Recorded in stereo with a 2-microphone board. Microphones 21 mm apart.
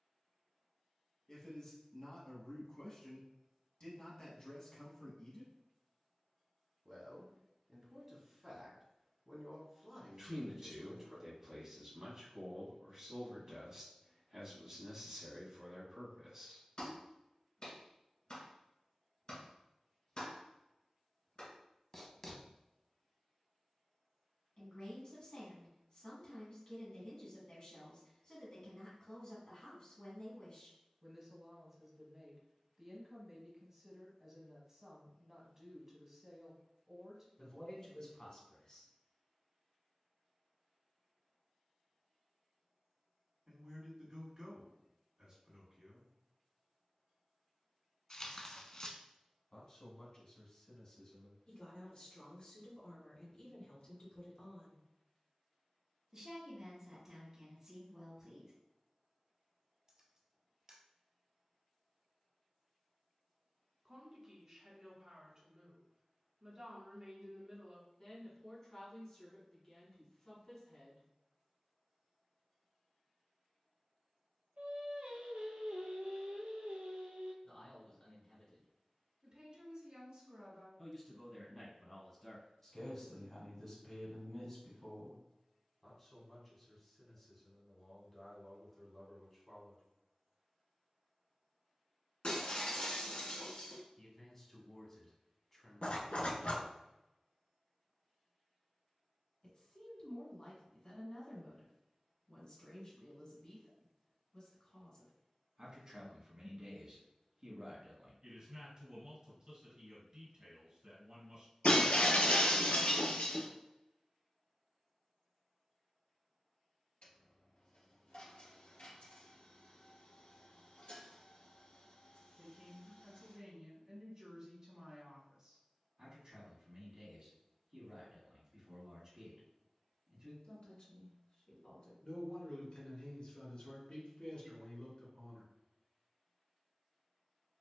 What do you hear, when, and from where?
1.3 s a man speaking: 30° left (ahead or behind), 1.1 m
6.8 s a man speaking: 15° right (ahead or behind), 1.1 m
10.2 s a man speaking: 25° right (ahead or behind), 1.6 m
16.8 s a clap: 45° left (ahead or behind), 2.0 m
21.9 s writing: 15° left (ahead or behind), 0.7 m
24.6 s a woman speaking: 35° left (ahead or behind), 1.5 m
31.0 s a woman speaking: 20° right (ahead or behind), 1.0 m
37.4 s a man speaking: 35° left (ahead or behind), 1.5 m
43.5 s a man speaking: 35° right (ahead or behind), 1.8 m
48.1 s tearing paper: 40° left (ahead or behind), 0.6 m
49.5 s a man speaking: 35° left (ahead or behind), 1.2 m
51.5 s a woman speaking: 45° left (ahead or behind), 1.7 m
56.1 s a woman speaking: 20° right (ahead or behind), 1.0 m
59.9 s a camera shutter: 20° right (ahead or behind), 0.9 m
63.9 s a woman speaking: 35° right (ahead or behind), 1.5 m
68.0 s a woman speaking: 25° left (ahead or behind), 1.6 m
74.6 s singing: 75° right (ahead or behind), 0.8 m
77.4 s a man speaking: 40° left (ahead or behind), 1.8 m
79.2 s a woman speaking: 50° right (ahead or behind), 1.7 m
80.8 s a man speaking: 10° left (ahead or behind), 1.5 m
82.6 s a man speaking: 15° left (ahead or behind), 1.5 m
85.8 s a man speaking: 5° left (ahead or behind), 1.4 m
92.2 s breaking glass: 50° left (ahead or behind), 0.9 m
94.0 s a man speaking: 15° left (ahead or behind), 1.1 m
95.8 s a zipper: 65° left (ahead or behind), 0.7 m
99.4 s a woman speaking: 35° left (ahead or behind), 1.8 m
105.6 s a man speaking: 35° right (ahead or behind), 1.3 m
108.2 s a man speaking: 40° right (ahead or behind), 2.0 m
111.7 s breaking glass: 80° left, 0.7 m
117.0 s a dropped coin: 65° left (ahead or behind), 1.9 m
122.4 s a woman speaking: 30° right (ahead or behind), 1.2 m
126.0 s a man speaking: 30° right (ahead or behind), 1.8 m
130.4 s a woman speaking: 50° left (ahead or behind), 2.0 m
132.0 s a man speaking: 55° left (ahead or behind), 1.8 m